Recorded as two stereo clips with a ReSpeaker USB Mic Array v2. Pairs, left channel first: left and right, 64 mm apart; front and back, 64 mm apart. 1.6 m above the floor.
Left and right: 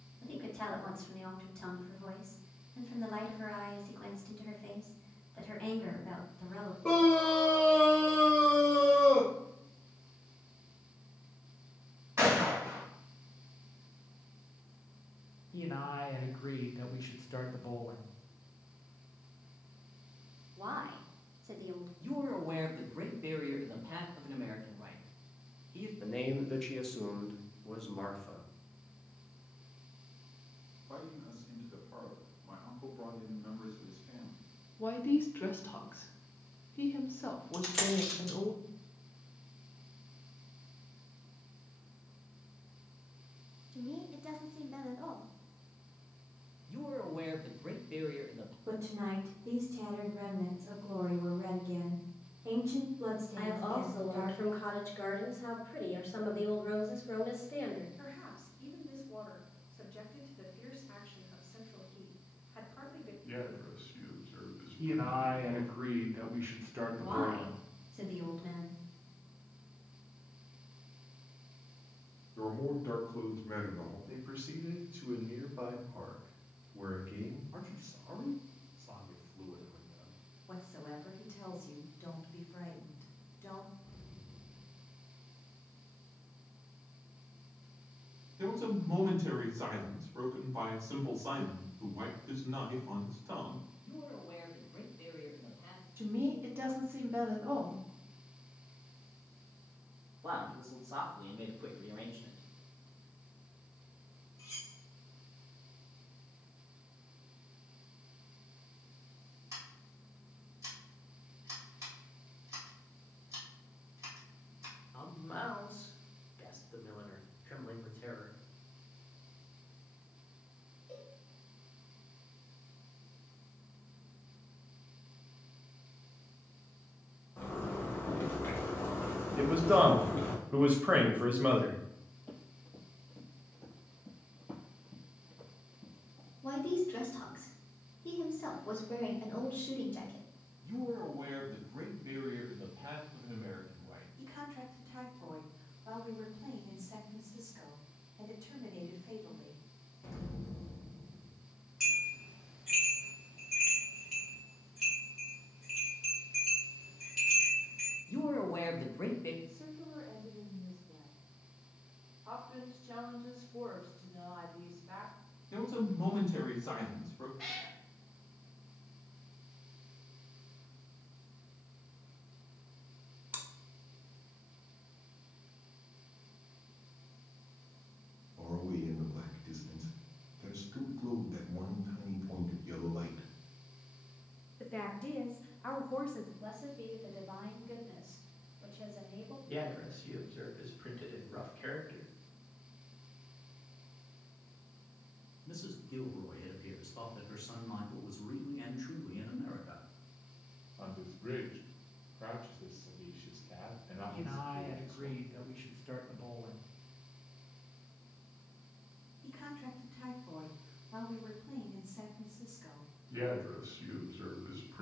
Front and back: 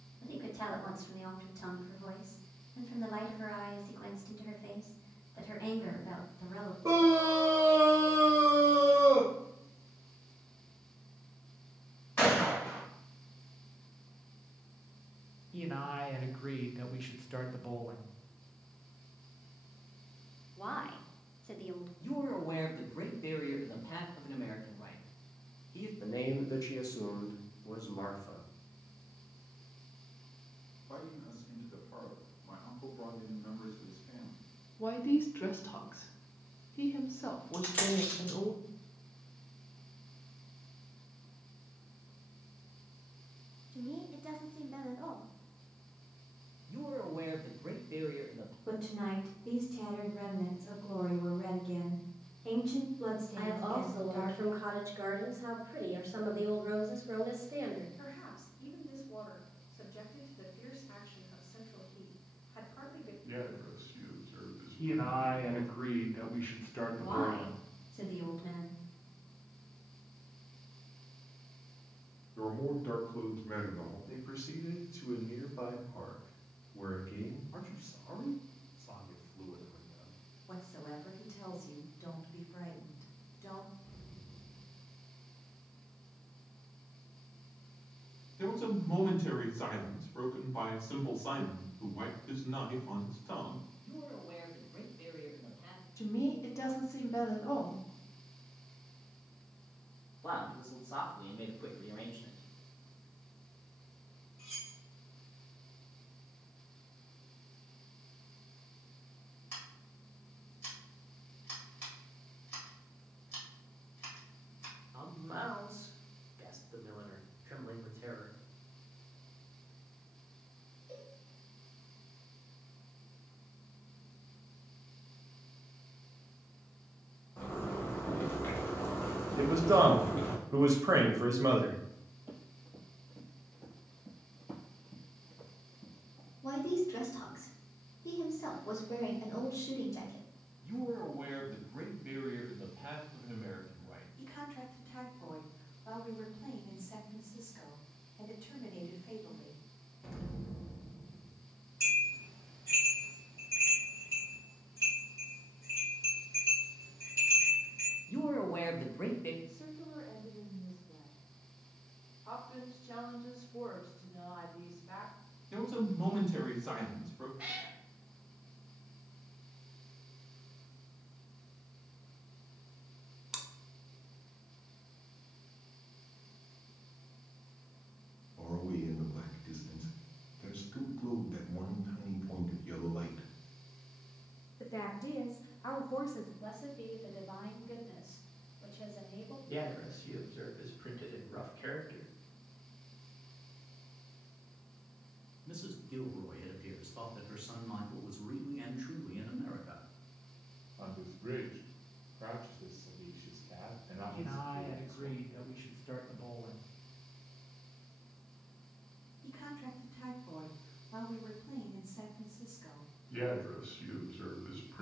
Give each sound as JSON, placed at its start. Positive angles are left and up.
{"t": 0.2, "sound": "a woman speaking", "azimuth_deg": 15, "distance_m": 1.6}
{"t": 6.8, "sound": "a scream", "azimuth_deg": 170, "distance_m": 0.8}
{"t": 12.2, "sound": "a gunshot", "azimuth_deg": -50, "distance_m": 2.0}
{"t": 15.5, "sound": "a man speaking", "azimuth_deg": 90, "distance_m": 0.6}
{"t": 20.6, "sound": "a woman speaking", "azimuth_deg": -75, "distance_m": 0.6}
{"t": 22.0, "sound": "a man speaking", "azimuth_deg": -35, "distance_m": 0.9}
{"t": 26.0, "sound": "a man speaking", "azimuth_deg": 5, "distance_m": 0.7}
{"t": 30.9, "sound": "a man speaking", "azimuth_deg": -20, "distance_m": 1.5}
{"t": 34.8, "sound": "a woman speaking", "azimuth_deg": 45, "distance_m": 0.6}
{"t": 37.5, "sound": "a dropped coin", "azimuth_deg": 10, "distance_m": 1.1}
{"t": 43.7, "sound": "a woman speaking", "azimuth_deg": -150, "distance_m": 0.5}
{"t": 46.7, "sound": "a man speaking", "azimuth_deg": -170, "distance_m": 0.7}
{"t": 48.7, "sound": "a woman speaking", "azimuth_deg": -85, "distance_m": 0.7}
{"t": 53.4, "sound": "a woman speaking", "azimuth_deg": 140, "distance_m": 1.1}
{"t": 58.0, "sound": "a woman speaking", "azimuth_deg": 25, "distance_m": 1.2}
{"t": 63.2, "sound": "a man speaking", "azimuth_deg": 160, "distance_m": 1.0}
{"t": 64.8, "sound": "a man speaking", "azimuth_deg": -50, "distance_m": 0.9}
{"t": 67.0, "sound": "a woman speaking", "azimuth_deg": -15, "distance_m": 1.6}
{"t": 72.4, "sound": "a man speaking", "azimuth_deg": 55, "distance_m": 1.1}
{"t": 74.1, "sound": "a man speaking", "azimuth_deg": -30, "distance_m": 1.1}
{"t": 77.5, "sound": "a man speaking", "azimuth_deg": -45, "distance_m": 1.8}
{"t": 80.5, "sound": "a woman speaking", "azimuth_deg": 40, "distance_m": 1.1}
{"t": 83.8, "sound": "an explosion", "azimuth_deg": 85, "distance_m": 1.5}
{"t": 88.4, "sound": "a man speaking", "azimuth_deg": -50, "distance_m": 1.5}
{"t": 93.8, "sound": "a man speaking", "azimuth_deg": 90, "distance_m": 1.5}
{"t": 96.0, "sound": "a woman speaking", "azimuth_deg": -35, "distance_m": 0.9}
{"t": 100.2, "sound": "a man speaking", "azimuth_deg": -60, "distance_m": 1.7}
{"t": 104.4, "sound": "cutlery clinking", "azimuth_deg": 80, "distance_m": 2.0}
{"t": 109.5, "sound": "scissors", "azimuth_deg": -50, "distance_m": 1.9}
{"t": 114.9, "sound": "a man speaking", "azimuth_deg": 145, "distance_m": 0.9}
{"t": 120.9, "sound": "a cowbell", "azimuth_deg": 160, "distance_m": 1.3}
{"t": 127.4, "sound": "a zipper", "azimuth_deg": 50, "distance_m": 0.8}
{"t": 129.4, "sound": "a man speaking", "azimuth_deg": -155, "distance_m": 0.6}
{"t": 132.3, "sound": "running footsteps", "azimuth_deg": 135, "distance_m": 1.9}
{"t": 136.4, "sound": "a woman speaking", "azimuth_deg": 30, "distance_m": 1.2}
{"t": 140.6, "sound": "a man speaking", "azimuth_deg": -100, "distance_m": 0.7}
{"t": 144.2, "sound": "a woman speaking", "azimuth_deg": -55, "distance_m": 1.9}
{"t": 150.0, "sound": "an explosion", "azimuth_deg": 85, "distance_m": 0.9}
{"t": 151.8, "sound": "a bell", "azimuth_deg": -5, "distance_m": 1.7}
{"t": 158.1, "sound": "a man speaking", "azimuth_deg": 50, "distance_m": 0.7}
{"t": 159.4, "sound": "a woman speaking", "azimuth_deg": -20, "distance_m": 1.8}
{"t": 165.5, "sound": "a man speaking", "azimuth_deg": 95, "distance_m": 1.4}
{"t": 167.4, "sound": "a cat meowing", "azimuth_deg": 170, "distance_m": 0.8}
{"t": 173.3, "sound": "chewing", "azimuth_deg": -105, "distance_m": 0.5}
{"t": 178.4, "sound": "a man speaking", "azimuth_deg": -65, "distance_m": 1.3}
{"t": 184.6, "sound": "a woman speaking", "azimuth_deg": 20, "distance_m": 0.8}
{"t": 186.4, "sound": "a woman speaking", "azimuth_deg": -30, "distance_m": 0.9}
{"t": 189.5, "sound": "a man speaking", "azimuth_deg": 20, "distance_m": 1.5}
{"t": 195.4, "sound": "a man speaking", "azimuth_deg": 105, "distance_m": 1.1}
{"t": 200.8, "sound": "a man speaking", "azimuth_deg": 175, "distance_m": 0.7}
{"t": 204.1, "sound": "a man speaking", "azimuth_deg": 10, "distance_m": 1.2}
{"t": 209.2, "sound": "a woman speaking", "azimuth_deg": -15, "distance_m": 1.5}
{"t": 213.1, "sound": "a man speaking", "azimuth_deg": -65, "distance_m": 1.4}